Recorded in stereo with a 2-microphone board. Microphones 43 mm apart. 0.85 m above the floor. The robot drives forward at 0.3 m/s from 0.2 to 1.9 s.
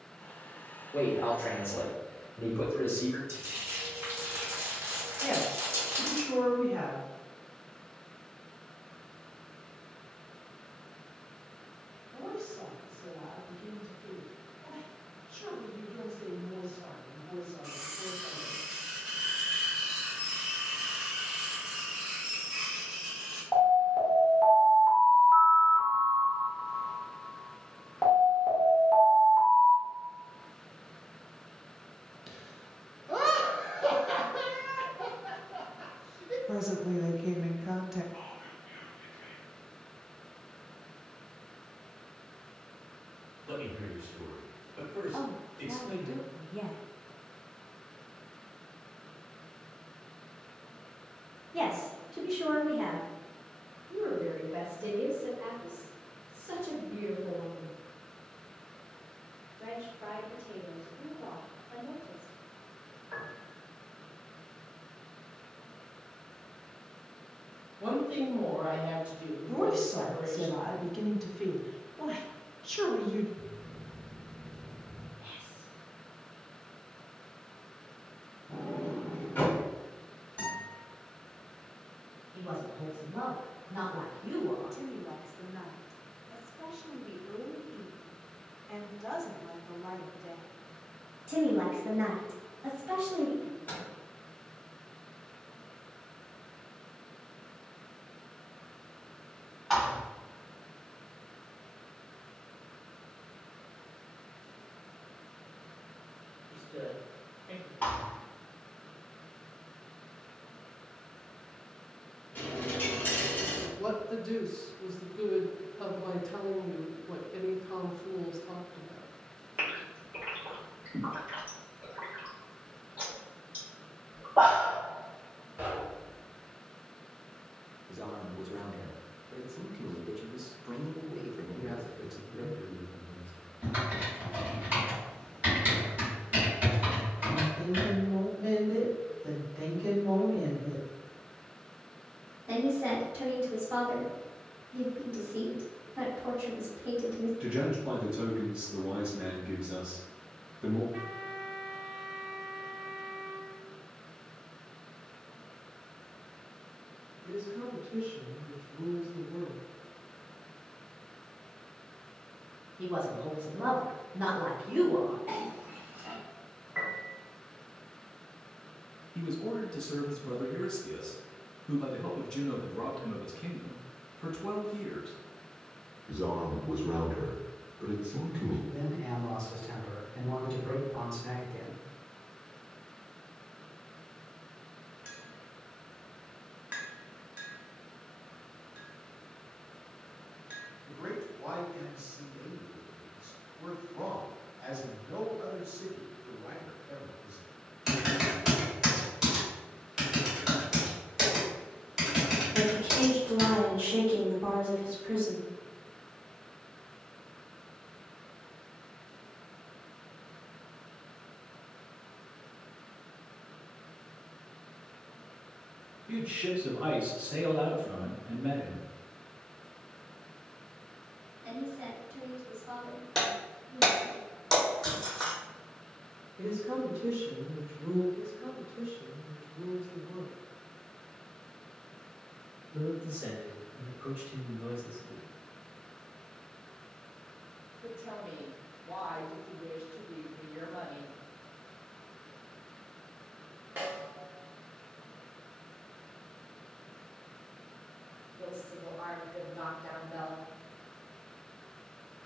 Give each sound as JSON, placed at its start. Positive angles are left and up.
{"t": 0.9, "sound": "a man speaking", "side_deg": 60, "distance_m": 0.7}
{"t": 3.3, "sound": "frying", "side_deg": -65, "distance_m": 0.9}
{"t": 5.2, "sound": "a woman speaking", "side_deg": -5, "distance_m": 1.1}
{"t": 12.1, "sound": "a woman speaking", "side_deg": 0, "distance_m": 1.7}
{"t": 17.6, "sound": "cutlery clinking", "side_deg": -10, "distance_m": 0.6}
{"t": 23.5, "sound": "an alarm", "side_deg": 10, "distance_m": 0.7}
{"t": 32.3, "sound": "laughter", "side_deg": 0, "distance_m": 0.5}
{"t": 36.5, "sound": "a woman speaking", "side_deg": -10, "distance_m": 0.6}
{"t": 38.1, "sound": "whispering", "side_deg": 20, "distance_m": 1.5}
{"t": 43.5, "sound": "a man speaking", "side_deg": -40, "distance_m": 1.7}
{"t": 45.1, "sound": "a woman speaking", "side_deg": 0, "distance_m": 0.6}
{"t": 51.5, "sound": "a woman speaking", "side_deg": 0, "distance_m": 0.6}
{"t": 53.9, "sound": "a woman speaking", "side_deg": -65, "distance_m": 0.8}
{"t": 59.6, "sound": "a woman speaking", "side_deg": -45, "distance_m": 1.3}
{"t": 63.1, "sound": "a piano", "side_deg": -65, "distance_m": 0.7}
{"t": 67.8, "sound": "a woman speaking", "side_deg": -30, "distance_m": 1.0}
{"t": 69.5, "sound": "a woman speaking", "side_deg": 5, "distance_m": 0.5}
{"t": 73.4, "sound": "footsteps", "side_deg": -40, "distance_m": 1.1}
{"t": 75.2, "sound": "whispering", "side_deg": -60, "distance_m": 1.4}
{"t": 78.5, "sound": "a sliding door", "side_deg": 45, "distance_m": 1.0}
{"t": 80.4, "sound": "a guitar", "side_deg": -40, "distance_m": 1.6}
{"t": 82.3, "sound": "a woman speaking", "side_deg": -50, "distance_m": 1.7}
{"t": 84.7, "sound": "a woman speaking", "side_deg": -5, "distance_m": 0.6}
{"t": 91.3, "sound": "a woman speaking", "side_deg": -35, "distance_m": 0.7}
{"t": 93.4, "sound": "a microwave", "side_deg": 40, "distance_m": 1.0}
{"t": 99.7, "sound": "a thud", "side_deg": 0, "distance_m": 0.8}
{"t": 106.5, "sound": "a man speaking", "side_deg": 0, "distance_m": 1.2}
{"t": 107.8, "sound": "a thud", "side_deg": 35, "distance_m": 0.9}
{"t": 112.3, "sound": "a dropped coin", "side_deg": 45, "distance_m": 0.7}
{"t": 113.8, "sound": "a woman speaking", "side_deg": 10, "distance_m": 0.5}
{"t": 119.6, "sound": "a gasp", "side_deg": -40, "distance_m": 1.3}
{"t": 125.6, "sound": "knocking", "side_deg": -50, "distance_m": 0.8}
{"t": 127.9, "sound": "a man speaking", "side_deg": -10, "distance_m": 0.5}
{"t": 131.5, "sound": "a man speaking", "side_deg": 30, "distance_m": 0.5}
{"t": 133.6, "sound": "typing on a keyboard", "side_deg": -40, "distance_m": 1.7}
{"t": 137.3, "sound": "a woman speaking", "side_deg": 5, "distance_m": 1.7}
{"t": 142.5, "sound": "a woman speaking", "side_deg": -40, "distance_m": 1.8}
{"t": 147.4, "sound": "a man speaking", "side_deg": -20, "distance_m": 0.8}
{"t": 150.9, "sound": "a trumpet", "side_deg": -40, "distance_m": 0.8}
{"t": 157.2, "sound": "a woman speaking", "side_deg": -35, "distance_m": 0.9}
{"t": 162.8, "sound": "a woman speaking", "side_deg": -30, "distance_m": 0.7}
{"t": 165.3, "sound": "a clink", "side_deg": -45, "distance_m": 1.4}
{"t": 166.8, "sound": "a piano", "side_deg": -35, "distance_m": 0.9}
{"t": 169.2, "sound": "a man speaking", "side_deg": 15, "distance_m": 0.7}
{"t": 176.1, "sound": "a man speaking", "side_deg": -20, "distance_m": 0.8}
{"t": 178.7, "sound": "a man speaking", "side_deg": 15, "distance_m": 1.2}
{"t": 185.1, "sound": "tapping", "side_deg": -45, "distance_m": 0.7}
{"t": 190.9, "sound": "a man speaking", "side_deg": -35, "distance_m": 1.5}
{"t": 197.9, "sound": "typing on a keyboard", "side_deg": -10, "distance_m": 1.4}
{"t": 202.5, "sound": "a woman speaking", "side_deg": -40, "distance_m": 1.4}
{"t": 216.1, "sound": "a man speaking", "side_deg": -30, "distance_m": 0.8}
{"t": 221.4, "sound": "a woman speaking", "side_deg": -45, "distance_m": 1.9}
{"t": 223.2, "sound": "breaking glass", "side_deg": 0, "distance_m": 1.6}
{"t": 226.4, "sound": "a woman speaking", "side_deg": -65, "distance_m": 0.6}
{"t": 228.1, "sound": "a woman speaking", "side_deg": -55, "distance_m": 1.6}
{"t": 232.7, "sound": "a man speaking", "side_deg": -25, "distance_m": 1.5}
{"t": 237.8, "sound": "a woman speaking", "side_deg": -30, "distance_m": 1.1}
{"t": 243.8, "sound": "a snare drum", "side_deg": -50, "distance_m": 1.0}
{"t": 248.3, "sound": "a woman speaking", "side_deg": 10, "distance_m": 1.5}